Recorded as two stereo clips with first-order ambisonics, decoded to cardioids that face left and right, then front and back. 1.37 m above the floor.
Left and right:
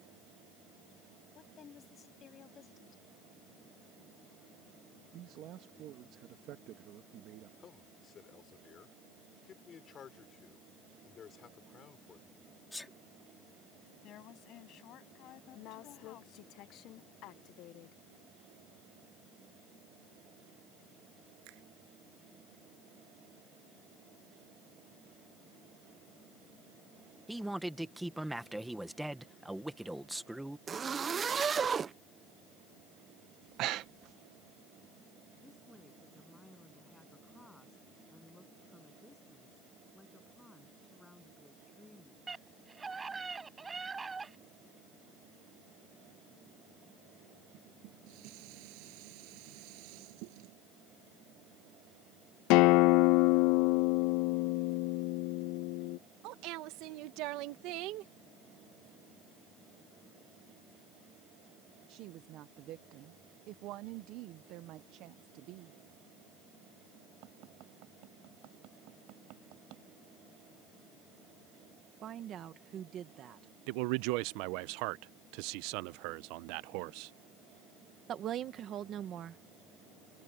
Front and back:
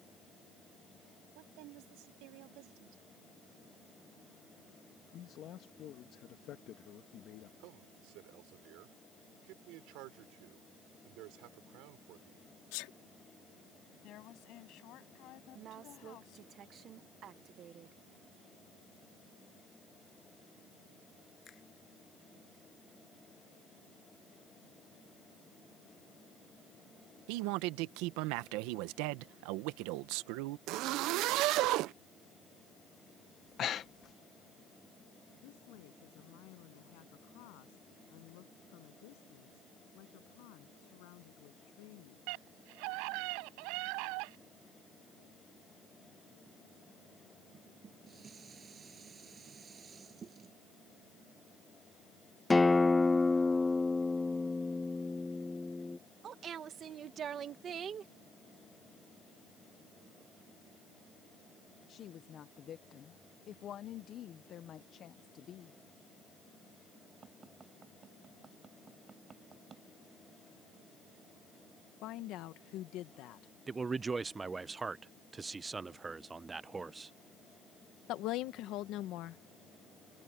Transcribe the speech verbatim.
What then was this ethereal visitant? These last words had affected her and made up. Come, said Elzevir. Give me a charge or two, and there is half a crown for thee. There was a short drive up Mouse to the house. Mouse look detection activated. He wanted to keep him after he was dead, a wicked old screw. Darling thing. She was not the victim, if one indeed there might chance to be. Find out who did that. It will rejoice my wife's heart to see son of hers on that horse. But William could hold no more.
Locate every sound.
1.4 s a woman speaking: 155° left
5.1 s a man speaking: 50° right
7.6 s a man speaking: 155° left
12.7 s a sneeze: straight ahead
14.0 s a woman speaking: 40° left
15.6 s a woman speaking: 125° left
21.4 s a finger snap: 65° right
27.3 s a man speaking: 175° right
30.7 s a zipper: 155° right
33.4 s breathing: 55° right
35.4 s a woman speaking: 5° left
42.3 s a scream: 165° right
47.5 s dishes clattering: 110° right
52.5 s a guitar: 80° left
56.2 s a woman speaking: 120° right
61.9 s a woman speaking: 55° right
67.2 s tapping: 110° right
72.0 s a woman speaking: 40° right
73.7 s a man speaking: 105° right
78.1 s a woman speaking: 40° right